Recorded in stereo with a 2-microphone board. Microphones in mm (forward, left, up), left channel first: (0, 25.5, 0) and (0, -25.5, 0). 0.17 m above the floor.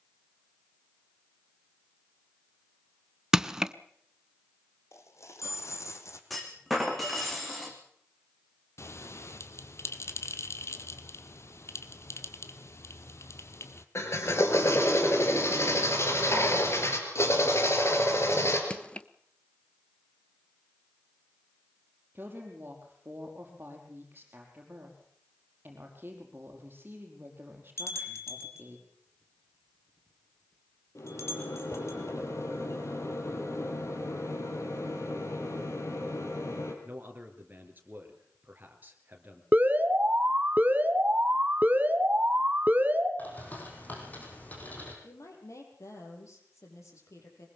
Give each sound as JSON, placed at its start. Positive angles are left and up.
{"t": 3.3, "sound": "crushing", "side_deg": -15, "distance_m": 0.6}
{"t": 4.9, "sound": "a dropped coin", "side_deg": 70, "distance_m": 2.0}
{"t": 6.3, "sound": "a clunk", "side_deg": 0, "distance_m": 4.0}
{"t": 8.8, "sound": "a bell", "side_deg": 65, "distance_m": 1.4}
{"t": 13.9, "sound": "a drill", "side_deg": 60, "distance_m": 3.5}
{"t": 18.7, "sound": "crushing", "side_deg": 25, "distance_m": 0.8}
{"t": 22.1, "sound": "a woman speaking", "side_deg": -45, "distance_m": 5.5}
{"t": 27.8, "sound": "a bell", "side_deg": 65, "distance_m": 3.0}
{"t": 30.9, "sound": "a microwave", "side_deg": 75, "distance_m": 4.5}
{"t": 36.8, "sound": "a man speaking", "side_deg": -40, "distance_m": 3.5}
{"t": 39.5, "sound": "an alarm", "side_deg": -35, "distance_m": 1.4}
{"t": 43.2, "sound": "a bird", "side_deg": 30, "distance_m": 6.5}
{"t": 45.0, "sound": "a woman speaking", "side_deg": 75, "distance_m": 6.0}